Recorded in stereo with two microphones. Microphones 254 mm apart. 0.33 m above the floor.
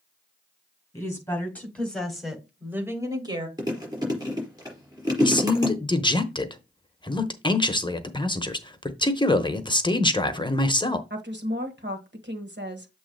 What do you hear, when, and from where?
0.9 s a woman speaking: 10° left (ahead or behind), 3 m; by 3.5 s 20° right (ahead or behind), 1.7 m
3.6 s chewing: 15° right (ahead or behind), 4 m
5.2 s a man speaking: 20° left (ahead or behind), 0.9 m
11.1 s a woman speaking: 45° right (ahead or behind), 1.6 m